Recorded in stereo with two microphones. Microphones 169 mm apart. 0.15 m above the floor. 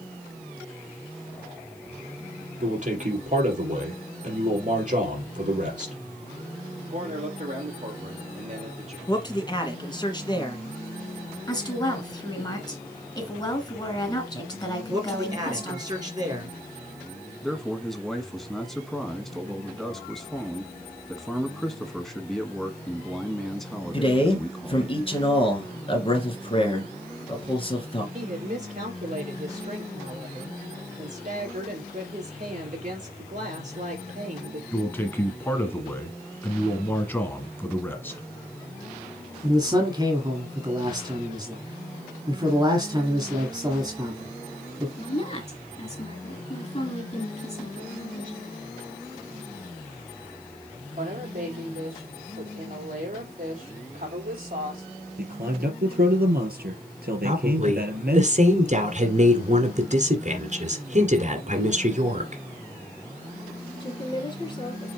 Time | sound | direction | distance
2.6 | a man speaking | 50° right (ahead or behind) | 4 m
6.9 | a man speaking | 45° right (ahead or behind) | 3.5 m
9.1 | a man speaking | 25° left (ahead or behind) | 1.7 m
11.5 | a woman speaking | 25° left (ahead or behind) | 1.9 m
14.9 | a man speaking | 25° right (ahead or behind) | 2.5 m
17.4 | a man speaking | centre (ahead or behind) | 1.3 m
23.9 | a man speaking | 35° left (ahead or behind) | 2 m
28.1 | a woman speaking | 45° right (ahead or behind) | 4 m
34.7 | a man speaking | 10° left (ahead or behind) | 1.6 m
39.4 | a man speaking | 25° right (ahead or behind) | 1.5 m
45.0 | a woman speaking | 40° left (ahead or behind) | 2.5 m
51.0 | a woman speaking | 50° right (ahead or behind) | 4.5 m
55.2 | a man speaking | 65° right (ahead or behind) | 4 m
57.2 | a woman speaking | 45° right (ahead or behind) | 1.8 m
63.8 | a woman speaking | 25° left (ahead or behind) | 1.9 m